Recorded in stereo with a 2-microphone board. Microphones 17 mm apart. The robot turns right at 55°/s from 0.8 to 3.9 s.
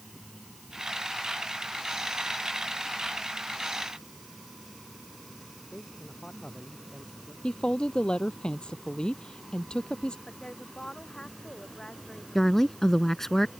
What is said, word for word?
He folded the letter fancifully and took up his Darlie of the waxwork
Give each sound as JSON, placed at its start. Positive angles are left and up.
{"t": 5.7, "sound": "a man speaking", "side_deg": 60}
{"t": 7.4, "sound": "a woman speaking", "side_deg": 65}
{"t": 10.3, "sound": "a woman speaking", "side_deg": 45}
{"t": 12.3, "sound": "a woman speaking", "side_deg": 25}